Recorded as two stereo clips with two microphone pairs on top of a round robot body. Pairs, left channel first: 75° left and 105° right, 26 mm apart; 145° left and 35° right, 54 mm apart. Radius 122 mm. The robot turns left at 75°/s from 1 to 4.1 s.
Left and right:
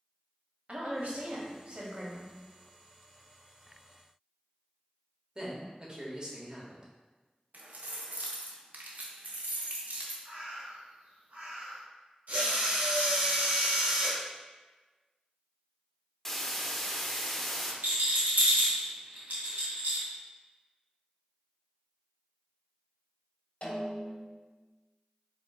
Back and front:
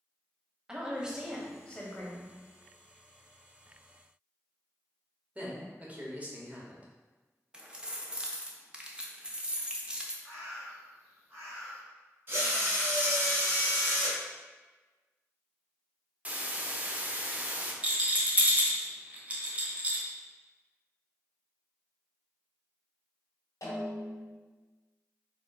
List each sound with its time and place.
0.7 s a woman speaking: 80° right, 1.6 m; by 2.3 s straight behind, 1.6 m
5.3 s a man speaking: 45° right, 1.5 m
7.5 s keys jangling: 100° right, 0.8 m
10.2 s a bird: 90° right, 2 m
12.3 s a drill: 80° right, 1.6 m
16.2 s a hiss: 15° left, 0.9 m
17.8 s a rattle: 100° right, 0.9 m
23.6 s a snare drum: 115° left, 1.9 m